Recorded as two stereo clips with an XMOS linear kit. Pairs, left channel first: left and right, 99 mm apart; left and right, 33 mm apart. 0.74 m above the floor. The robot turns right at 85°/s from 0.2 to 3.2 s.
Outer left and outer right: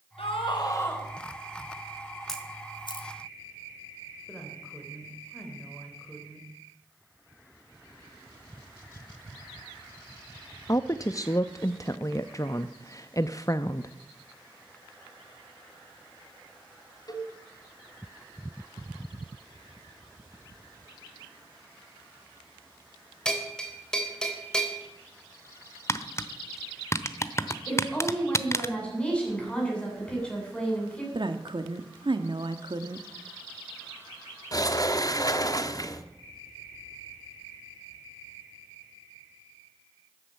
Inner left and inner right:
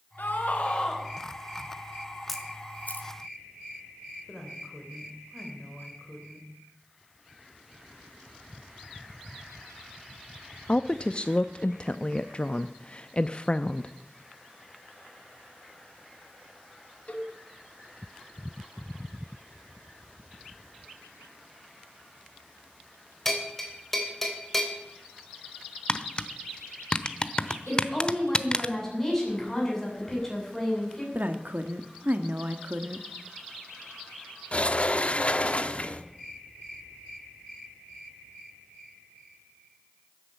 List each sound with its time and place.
0.2 s a scream: 100° left, 4 m; by 1.1 s 170° left, 4 m
2.3 s a camera shutter: 5° left (ahead or behind), 2 m; by 3.1 s 70° left (ahead or behind), 2 m
4.3 s a woman speaking: centre (ahead or behind), 3.5 m
10.7 s a woman speaking: 35° left (ahead or behind), 0.6 m
17.1 s a cowbell: 40° left (ahead or behind), 1.7 m
23.2 s a bell: 5° left (ahead or behind), 3 m
25.9 s tapping: 30° left (ahead or behind), 0.9 m
27.7 s a woman speaking: 10° left (ahead or behind), 8 m
31.1 s a woman speaking: 55° right (ahead or behind), 1.3 m
34.5 s a sliding door: 40° left (ahead or behind), 1.0 m